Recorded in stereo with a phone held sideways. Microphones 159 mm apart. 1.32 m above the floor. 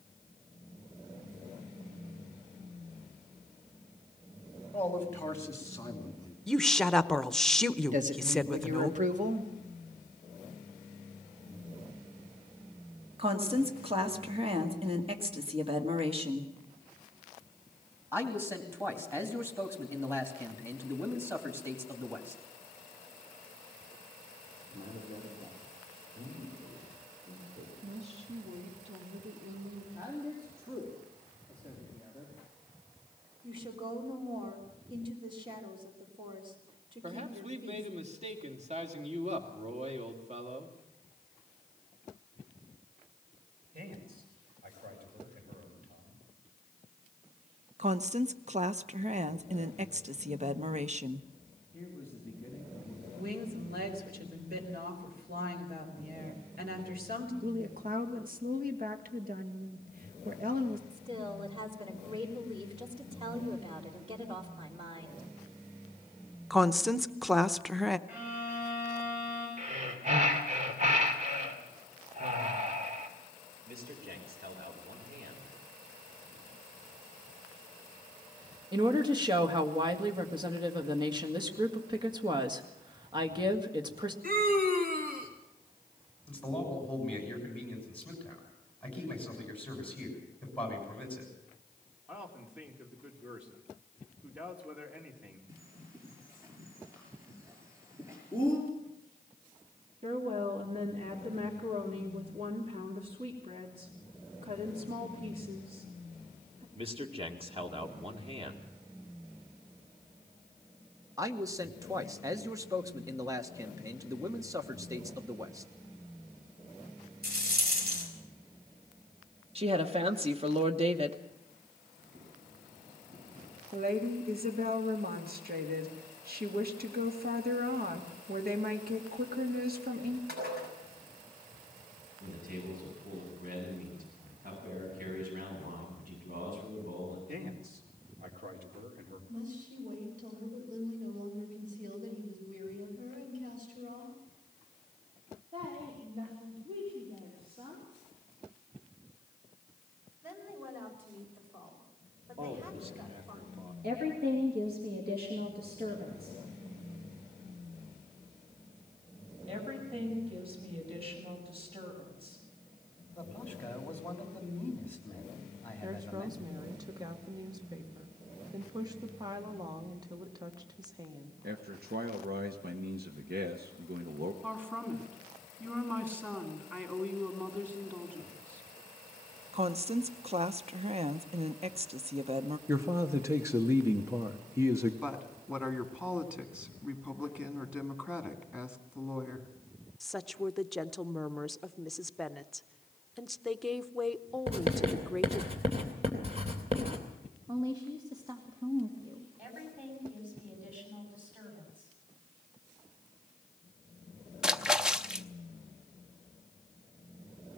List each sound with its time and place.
4.7 s a man speaking: 10° left (ahead or behind), 3 m; by 6.4 s 25° left (ahead or behind), 3 m
6.5 s a woman speaking: 5° left (ahead or behind), 0.8 m
7.9 s a man speaking: 55° right (ahead or behind), 1.7 m
13.2 s a woman speaking: 35° right (ahead or behind), 2 m
18.1 s a man speaking: 15° right (ahead or behind), 2.5 m
24.7 s a man speaking: 35° right (ahead or behind), 3.5 m
27.8 s a woman speaking: 45° right (ahead or behind), 1.9 m
29.9 s a man speaking: 20° right (ahead or behind), 3.5 m
33.4 s a woman speaking: 30° right (ahead or behind), 3 m
37.0 s a man speaking: 45° right (ahead or behind), 2.5 m
43.7 s a man speaking: 70° right (ahead or behind), 6 m
47.8 s a woman speaking: 45° right (ahead or behind), 0.8 m
51.7 s a man speaking: 15° left (ahead or behind), 3.5 m
53.2 s a woman speaking: 75° right (ahead or behind), 4.5 m
57.4 s a woman speaking: 60° right (ahead or behind), 1.8 m
60.9 s a woman speaking: 40° right (ahead or behind), 3.5 m
66.5 s a woman speaking: centre (ahead or behind), 0.7 m
68.1 s a violin: 15° right (ahead or behind), 9 m
69.6 s breathing: 50° right (ahead or behind), 2.5 m
73.7 s a man speaking: 85° right, 5.5 m
78.7 s a woman speaking: 30° right (ahead or behind), 1.8 m
84.2 s a scream: 60° right (ahead or behind), 3 m
86.3 s a man speaking: 10° left (ahead or behind), 7 m
92.1 s a man speaking: 5° right (ahead or behind), 2.5 m
95.5 s a bird: 20° right (ahead or behind), 6 m
100.0 s a woman speaking: 55° right (ahead or behind), 3 m
106.8 s a man speaking: 35° right (ahead or behind), 2 m
111.2 s a man speaking: 20° right (ahead or behind), 1.2 m
117.2 s a rattle: 75° right (ahead or behind), 3.5 m
119.5 s a woman speaking: 40° right (ahead or behind), 1.0 m
122.0 s boiling: 55° right (ahead or behind), 9.5 m
123.7 s a woman speaking: 70° right (ahead or behind), 2.5 m
130.3 s dishes clattering: 80° right, 5.5 m
132.2 s a man speaking: 60° right (ahead or behind), 9.5 m
137.3 s a man speaking: 70° right (ahead or behind), 3.5 m
139.3 s a woman speaking: 55° right (ahead or behind), 7.5 m
145.5 s a woman speaking: 35° right (ahead or behind), 4 m
150.2 s a woman speaking: 15° right (ahead or behind), 5.5 m
152.4 s a man speaking: 40° right (ahead or behind), 2 m
153.8 s a woman speaking: 75° right (ahead or behind), 3 m
159.5 s a woman speaking: 35° right (ahead or behind), 7 m
163.2 s a man speaking: 10° left (ahead or behind), 3.5 m
165.8 s a woman speaking: 25° right (ahead or behind), 1.6 m
171.4 s a man speaking: 80° right, 1.2 m
174.4 s a woman speaking: 15° right (ahead or behind), 3 m
179.5 s a woman speaking: 40° right (ahead or behind), 0.7 m
182.7 s a man speaking: 15° right (ahead or behind), 0.9 m
185.0 s a woman speaking: 5° right (ahead or behind), 2 m
190.0 s a woman speaking: centre (ahead or behind), 0.7 m
194.5 s writing: 40° right (ahead or behind), 2.5 m
197.5 s a woman speaking: 25° right (ahead or behind), 1.5 m
199.4 s a woman speaking: 10° right (ahead or behind), 8 m
204.4 s a splash: 5° right (ahead or behind), 0.7 m